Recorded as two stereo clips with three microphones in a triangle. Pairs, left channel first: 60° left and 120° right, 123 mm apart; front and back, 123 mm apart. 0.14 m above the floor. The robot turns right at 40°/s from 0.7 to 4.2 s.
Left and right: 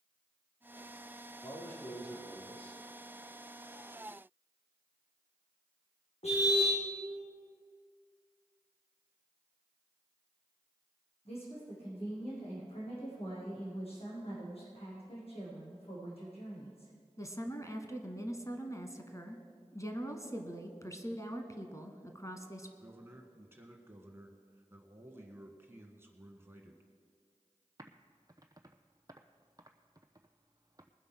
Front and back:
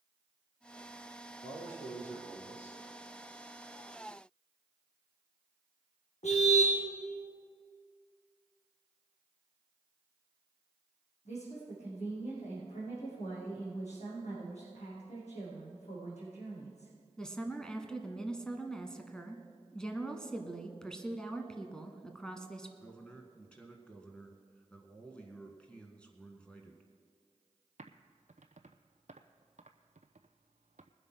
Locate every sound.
1.4 s a man speaking: 25° right, 4.5 m; by 2.8 s 30° left, 4.5 m
6.2 s a car horn: 25° left, 4 m
11.2 s a woman speaking: 25° left, 6 m
17.2 s a woman speaking: 75° left, 1.2 m
22.8 s a man speaking: 70° right, 1.6 m
27.8 s typing on a keyboard: straight behind, 0.7 m